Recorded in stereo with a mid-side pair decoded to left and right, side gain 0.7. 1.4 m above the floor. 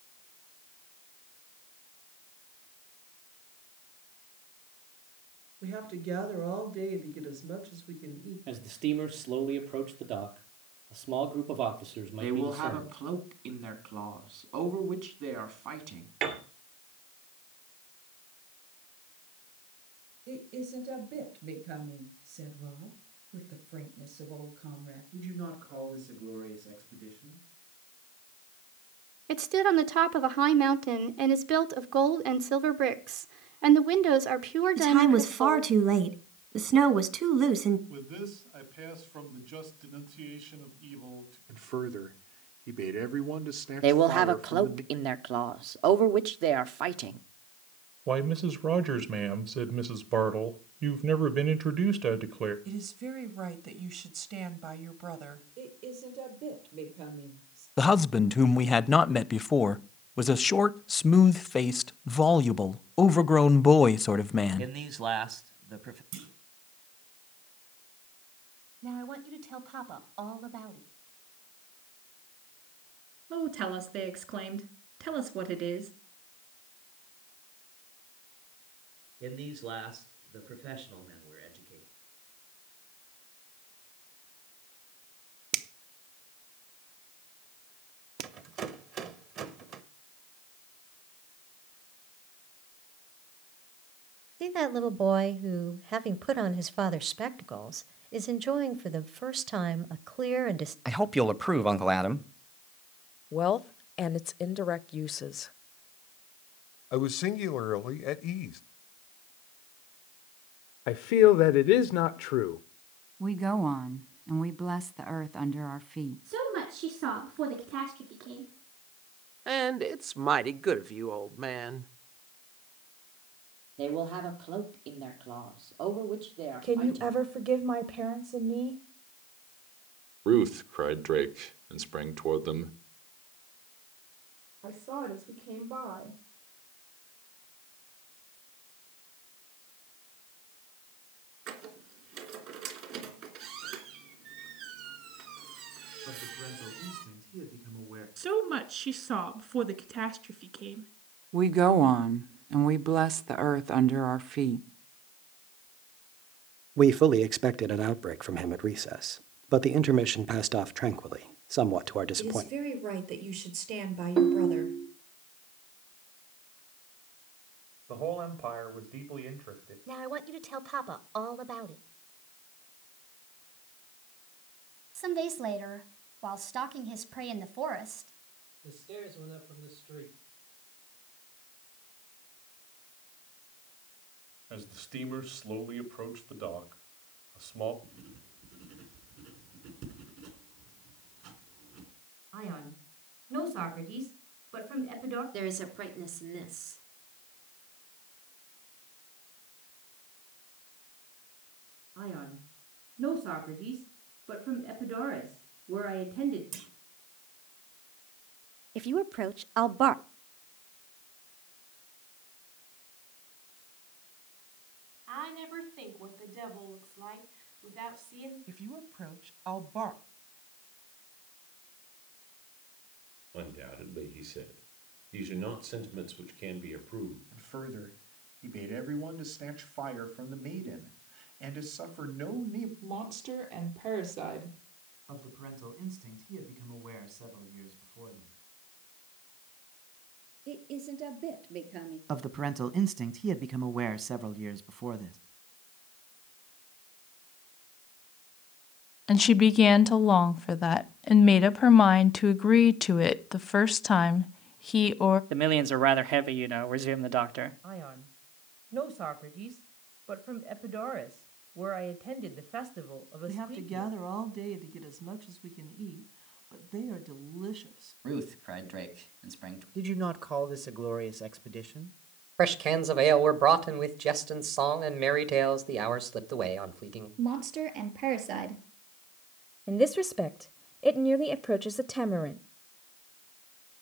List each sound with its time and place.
5.6 s a woman speaking: 65° right, 5.5 m
8.5 s a man speaking: 60° right, 4 m
12.2 s a man speaking: 65° right, 3.5 m
16.2 s a piano: 60° right, 3 m
20.3 s a woman speaking: 65° right, 6.5 m
25.1 s a man speaking: 70° right, 6.5 m
29.3 s a woman speaking: 65° right, 1.1 m
34.8 s a woman speaking: 50° right, 1.7 m
37.9 s a man speaking: 70° right, 3 m
41.5 s a man speaking: 70° right, 1.0 m
43.8 s a man speaking: 65° right, 0.8 m
48.1 s a man speaking: 55° right, 1.1 m
52.6 s a woman speaking: 55° right, 1.5 m
55.6 s a woman speaking: 65° right, 5.5 m
57.8 s a man speaking: 20° left, 0.6 m
64.6 s a man speaking: 50° right, 1.3 m
66.1 s a clunk: 70° right, 4.5 m
68.8 s a woman speaking: 65° right, 2.5 m
73.3 s a woman speaking: 60° right, 3.5 m
79.2 s a man speaking: 65° right, 6 m
85.5 s a finger snap: 65° right, 0.7 m
88.2 s a rattle: 50° right, 1.1 m
94.4 s a woman speaking: 40° right, 0.9 m
100.8 s a man speaking: 10° right, 0.6 m
103.3 s a woman speaking: 40° left, 0.5 m
106.9 s a man speaking: 60° left, 0.6 m
110.9 s a man speaking: 70° left, 0.6 m
113.2 s a woman speaking: 20° right, 0.9 m
116.2 s a woman speaking: 60° right, 3.5 m
119.5 s a woman speaking: 40° right, 0.6 m
123.8 s a man speaking: 60° right, 4 m
126.6 s a woman speaking: 50° right, 1.1 m
130.2 s a man speaking: 65° right, 1.1 m
134.6 s a woman speaking: 60° right, 5 m
141.5 s a squeak: 60° right, 3 m
146.1 s a man speaking: 65° right, 4.5 m
148.2 s a woman speaking: 50° right, 1.9 m
151.3 s a woman speaking: 50° right, 0.7 m
156.8 s a man speaking: 50° right, 0.6 m
162.2 s a woman speaking: 60° right, 4.5 m
164.2 s a ringtone: 35° right, 0.8 m
167.9 s a man speaking: 70° right, 2 m
169.9 s a woman speaking: 45° right, 1.0 m
174.9 s a woman speaking: 55° right, 1.6 m
178.6 s a man speaking: 65° right, 7 m
184.5 s a man speaking: 70° right, 2.5 m
187.8 s writing: 65° right, 4.5 m
192.3 s a man speaking: 70° right, 5.5 m
195.3 s a woman speaking: 65° right, 3.5 m
202.0 s a man speaking: 65° right, 4 m
206.5 s a clunk: 70° right, 1.8 m
208.8 s a woman speaking: 55° right, 0.6 m
215.1 s a woman speaking: 70° right, 4.5 m
218.5 s a woman speaking: 50° right, 1.5 m
223.3 s a man speaking: 65° right, 4.5 m
227.3 s a man speaking: 70° right, 2.5 m
232.8 s a woman speaking: 60° right, 4.5 m
235.1 s a man speaking: 70° right, 4.5 m
240.5 s a woman speaking: 60° right, 3.5 m
242.1 s a man speaking: 40° right, 1.2 m
249.1 s a woman speaking: 30° left, 0.6 m
255.3 s a man speaking: 70° right, 0.8 m
257.6 s a man speaking: 50° right, 1.2 m
263.3 s a woman speaking: 55° right, 1.8 m
268.0 s a man speaking: 65° right, 2.5 m
269.8 s a man speaking: 45° right, 1.0 m
272.4 s a man speaking: 60° right, 1.5 m
277.2 s a woman speaking: 55° right, 3 m
279.7 s a woman speaking: 5° right, 0.6 m